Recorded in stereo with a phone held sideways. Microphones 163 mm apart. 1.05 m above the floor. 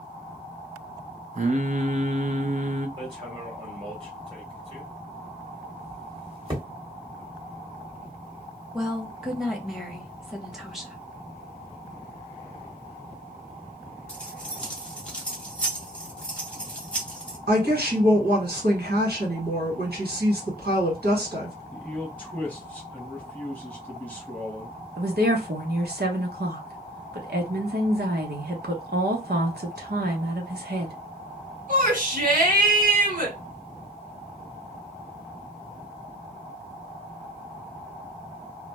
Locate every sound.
1.4 s singing: 50° right (ahead or behind), 0.5 m
3.0 s hammering: 35° right (ahead or behind), 1.1 m
8.7 s a woman speaking: centre (ahead or behind), 0.8 m
14.1 s keys jangling: 10° left (ahead or behind), 0.8 m
17.5 s a woman speaking: 75° right (ahead or behind), 1.3 m
21.7 s a man speaking: 10° left (ahead or behind), 1.0 m
25.0 s a woman speaking: 80° right, 0.7 m
31.7 s a shout: 55° right (ahead or behind), 1.1 m